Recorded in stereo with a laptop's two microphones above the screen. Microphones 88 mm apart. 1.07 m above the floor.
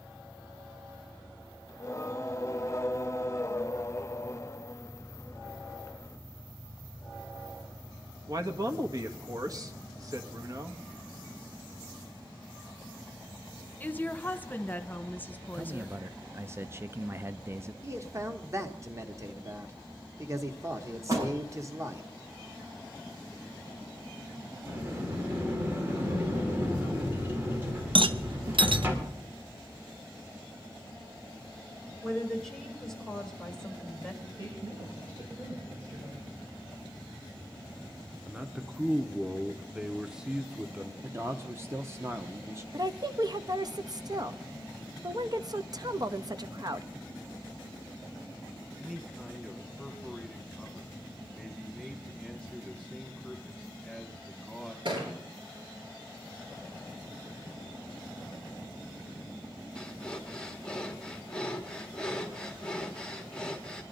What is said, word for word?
Why, the bumblebee, of course, said Bruno. Is your husband at home, Missus Poyser? Tell me about it, I said, shaking my head dazedly. He had found that to meditate about, because he thought he had saved his life. Whether the change was caused by something meditative. At the cruel wolf, they were seized with them. The dogs were still snarling. But I think we had better sit still. But one gets so tumbled in such a crowd. Any kind of perforated cover may be made to answer the same purpose as the cause.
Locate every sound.
1.7 s singing: 35° left (ahead or behind), 0.5 m
8.3 s a man speaking: 40° right (ahead or behind), 1.8 m
13.8 s a woman speaking: 20° left (ahead or behind), 0.8 m
15.5 s a man speaking: 30° right (ahead or behind), 0.5 m
17.8 s a man speaking: 35° right (ahead or behind), 1.1 m
21.1 s a door slam: 40° right (ahead or behind), 7 m
24.7 s a sliding door: 25° right (ahead or behind), 3.5 m
27.9 s a rattle: 70° right (ahead or behind), 0.6 m
32.0 s a woman speaking: 5° left (ahead or behind), 4 m
34.2 s a woman speaking: 40° right (ahead or behind), 5.5 m
38.3 s a man speaking: 10° right (ahead or behind), 0.8 m
41.0 s a man speaking: 30° right (ahead or behind), 0.6 m
42.7 s a woman speaking: 45° right (ahead or behind), 0.9 m
48.8 s a man speaking: 5° left (ahead or behind), 1.0 m
54.9 s a thud: 60° right (ahead or behind), 8 m
59.8 s breathing: 10° left (ahead or behind), 2.5 m